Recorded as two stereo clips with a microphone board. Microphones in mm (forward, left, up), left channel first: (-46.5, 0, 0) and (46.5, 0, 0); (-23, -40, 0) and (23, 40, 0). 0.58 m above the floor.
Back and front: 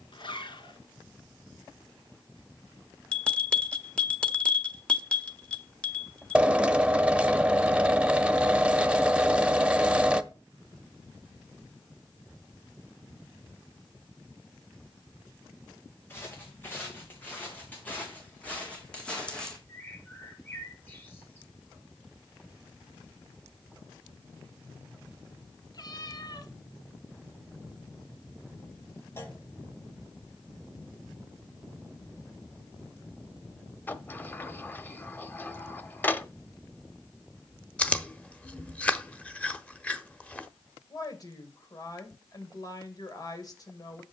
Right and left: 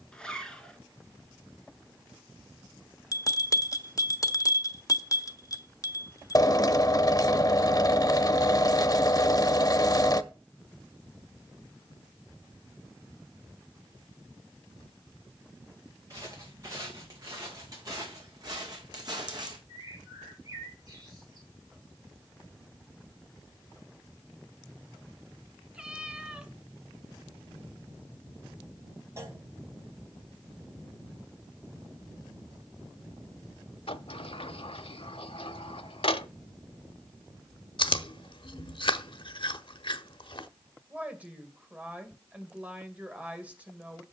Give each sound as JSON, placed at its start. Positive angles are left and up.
{"t": 0.1, "sound": "a zipper", "azimuth_deg": 160, "distance_m": 1.1}
{"t": 3.1, "sound": "a bell", "azimuth_deg": -110, "distance_m": 0.8}
{"t": 6.3, "sound": "a drill", "azimuth_deg": -75, "distance_m": 0.7}
{"t": 16.1, "sound": "footsteps", "azimuth_deg": 115, "distance_m": 3.5}
{"t": 19.7, "sound": "a bird", "azimuth_deg": 110, "distance_m": 4.0}
{"t": 25.7, "sound": "a cat meowing", "azimuth_deg": 140, "distance_m": 1.2}
{"t": 29.2, "sound": "a clunk", "azimuth_deg": 115, "distance_m": 2.5}
{"t": 33.9, "sound": "a sliding door", "azimuth_deg": -110, "distance_m": 0.7}
{"t": 37.8, "sound": "chewing", "azimuth_deg": -105, "distance_m": 0.8}
{"t": 40.9, "sound": "a woman speaking", "azimuth_deg": 135, "distance_m": 2.0}